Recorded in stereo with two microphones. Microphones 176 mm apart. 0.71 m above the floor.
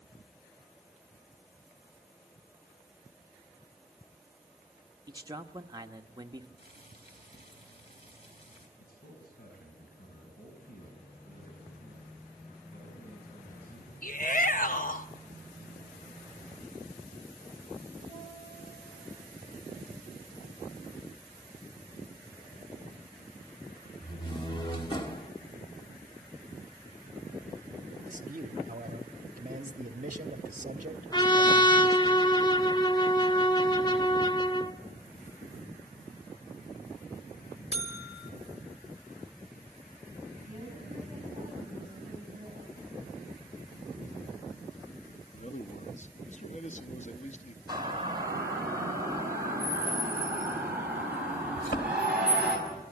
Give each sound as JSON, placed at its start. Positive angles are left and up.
{"t": 5.1, "sound": "a man speaking", "side_deg": -25, "distance_m": 0.9}
{"t": 6.6, "sound": "boiling", "side_deg": 35, "distance_m": 4.0}
{"t": 8.8, "sound": "a man speaking", "side_deg": 65, "distance_m": 4.5}
{"t": 14.0, "sound": "a shout", "side_deg": 55, "distance_m": 0.8}
{"t": 18.1, "sound": "a guitar", "side_deg": 30, "distance_m": 8.5}
{"t": 24.0, "sound": "a door slam", "side_deg": 30, "distance_m": 1.4}
{"t": 28.1, "sound": "a man speaking", "side_deg": -50, "distance_m": 1.1}
{"t": 31.1, "sound": "a trumpet", "side_deg": 25, "distance_m": 0.8}
{"t": 37.7, "sound": "a buzzer", "side_deg": 70, "distance_m": 1.3}
{"t": 40.4, "sound": "a woman speaking", "side_deg": -30, "distance_m": 5.0}
{"t": 45.3, "sound": "a man speaking", "side_deg": 45, "distance_m": 0.7}
{"t": 47.7, "sound": "a siren", "side_deg": -25, "distance_m": 3.5}
{"t": 51.6, "sound": "a thud", "side_deg": 60, "distance_m": 1.6}